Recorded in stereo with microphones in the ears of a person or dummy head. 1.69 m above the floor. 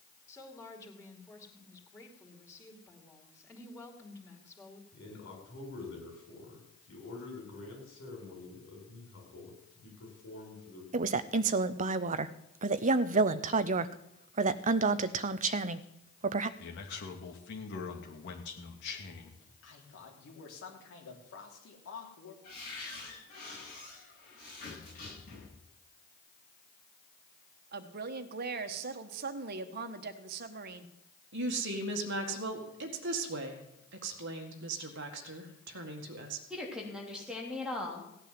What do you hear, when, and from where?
0.3 s a woman speaking: 10° left (ahead or behind), 2.5 m
4.9 s a man speaking: 75° left (ahead or behind), 8 m
10.9 s a woman speaking: 35° right (ahead or behind), 0.7 m
16.6 s a man speaking: 70° left (ahead or behind), 2.5 m
19.4 s a man speaking: 80° left, 3.5 m
22.4 s a cupboard door: 60° left (ahead or behind), 9.5 m
27.7 s a woman speaking: 60° right (ahead or behind), 1.3 m
31.3 s a woman speaking: 60° right (ahead or behind), 1.9 m
36.5 s a woman speaking: centre (ahead or behind), 3 m